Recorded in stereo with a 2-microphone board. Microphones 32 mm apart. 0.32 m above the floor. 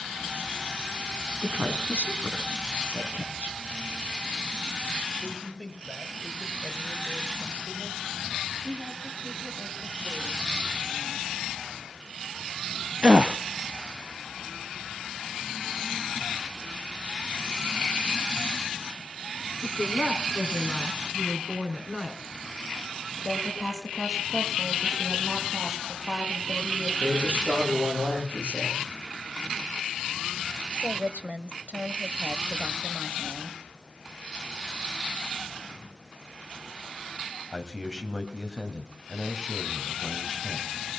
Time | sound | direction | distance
1.4 | a woman speaking | 60° right (ahead or behind) | 3 m
5.2 | a man speaking | 10° left (ahead or behind) | 6 m
8.6 | a woman speaking | 75° right (ahead or behind) | 5.5 m
13.0 | a gasp | 30° right (ahead or behind) | 0.6 m
19.6 | a woman speaking | 25° right (ahead or behind) | 3.5 m
23.2 | a woman speaking | 10° right (ahead or behind) | 7.5 m
27.0 | a man speaking | 55° right (ahead or behind) | 9 m
30.7 | a woman speaking | 45° right (ahead or behind) | 1.1 m
37.5 | a man speaking | 20° right (ahead or behind) | 2 m